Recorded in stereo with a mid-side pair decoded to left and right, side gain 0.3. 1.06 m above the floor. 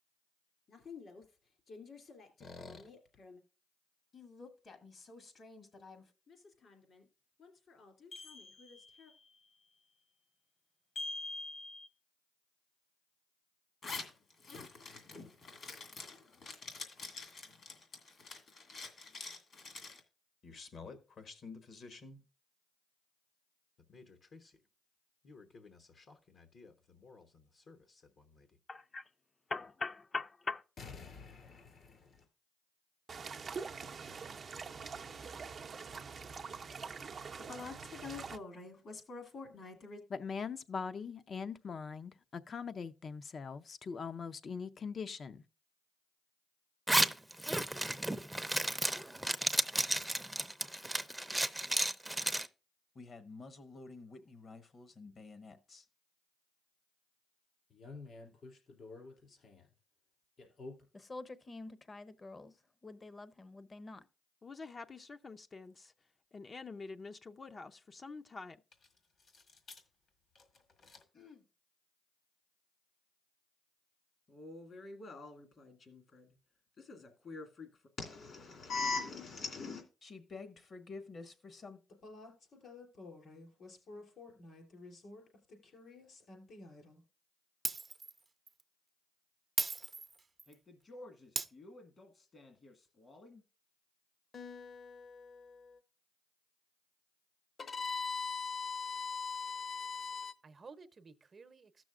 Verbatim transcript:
Nothing loath, Ginger selected an ornate pyramid. He looked at me so strange that I'm... Missus Condiment, once for all, do tell me who this terrible... You smell it? Questioned the physician. But Major Tracy, you were giving us a shocking idea of the morals in the service, said one lady. Was for a fortnight. But man's body and mind accommodate themselves to almost any condition. We had muzzle-loading Whitney rifles and bayonets. The young man pushed the door with his hand. It opened. The soldier came to try the girls. Would they love him? Would they not? It was a happy circumstance and animated Mister Woodhouse for some time. Oh, very well, replied Jimfred. This is a queer freak for... She begged forgiveness for some... The Palazzo della Torre was for a fortnight the resort of the curious and the idle. Take the George's view and don't stand here squalling. I hold it to be clearly expressed.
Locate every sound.
0.7 s a woman speaking: 65° left, 2.5 m
2.4 s a squeak: 65° left, 1.2 m
4.1 s a woman speaking: 70° left, 1.8 m
6.3 s a woman speaking: 70° left, 2.5 m
8.1 s a chime: 60° left, 1.4 m
13.8 s a zipper: 65° left, 2 m
20.4 s a man speaking: 70° left, 1.3 m
23.8 s a man speaking: 70° left, 1.0 m
28.7 s hammering: 40° left, 0.5 m
30.8 s an explosion: 65° left, 2.5 m
33.1 s a bird: 65° right, 0.5 m
37.4 s a woman speaking: 70° left, 2 m
40.1 s a woman speaking: 55° left, 0.5 m
46.9 s a zipper: 15° right, 0.5 m
53.0 s a man speaking: 55° left, 1.1 m
57.7 s a man speaking: 65° left, 3 m
60.9 s a woman speaking: 35° left, 0.7 m
64.4 s a woman speaking: 40° left, 0.5 m
68.7 s keys jangling: 70° left, 1.8 m
71.1 s throat clearing: 65° left, 1.7 m
74.3 s a woman speaking: 65° left, 2.0 m
78.0 s an alarm: 70° left, 2.5 m
80.0 s a woman speaking: 65° left, 1.3 m
81.9 s a woman speaking: 70° left, 3.5 m
87.7 s breaking glass: 50° right, 0.6 m
90.5 s a man speaking: 55° left, 1.5 m
94.3 s a guitar: 65° left, 1.1 m
97.6 s a violin: 50° left, 0.8 m
100.4 s a man speaking: 55° right, 0.7 m